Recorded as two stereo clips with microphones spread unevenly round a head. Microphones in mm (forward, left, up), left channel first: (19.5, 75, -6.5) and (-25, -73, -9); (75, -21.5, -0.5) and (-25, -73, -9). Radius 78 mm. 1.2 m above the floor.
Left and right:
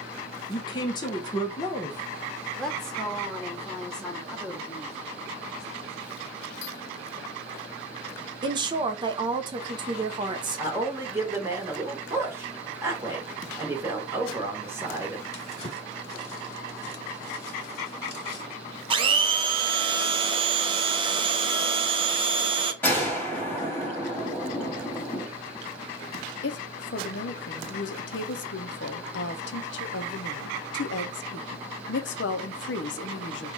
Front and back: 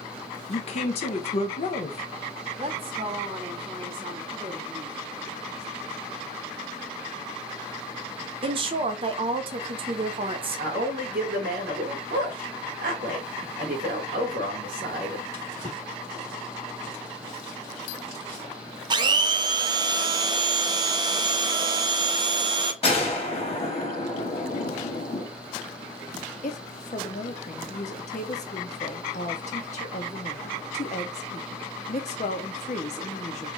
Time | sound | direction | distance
0.5 | a man speaking | 15° left | 0.6 m
2.6 | a woman speaking | 160° left | 0.9 m
8.4 | a woman speaking | 160° right | 0.6 m
10.6 | a man speaking | straight behind | 1.1 m
15.3 | a drawer | 140° left | 1.4 m
18.9 | a blender | 135° right | 0.5 m
22.8 | a gunshot | 5° right | 1.5 m
26.4 | a woman speaking | 70° left | 0.6 m